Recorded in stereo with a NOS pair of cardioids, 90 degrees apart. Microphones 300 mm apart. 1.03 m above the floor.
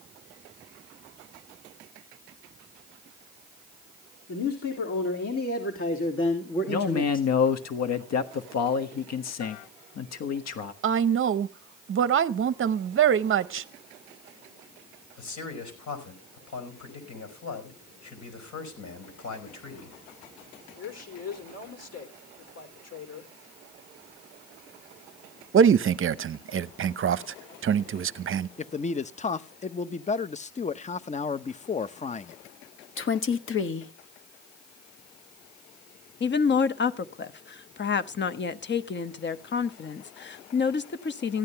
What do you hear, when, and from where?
4.3 s a man speaking: 60° left, 3.5 m; by 7.3 s 30° left, 1.9 m
6.7 s a man speaking: 60° left, 1.4 m
10.8 s a woman speaking: 45° right, 0.7 m
15.2 s a man speaking: 65° left, 5 m
20.8 s a woman speaking: 55° left, 3 m
25.5 s a man speaking: 45° right, 0.8 m
28.6 s a man speaking: 25° left, 0.6 m
33.0 s a woman speaking: 45° left, 1.2 m
36.2 s a woman speaking: 35° left, 1.0 m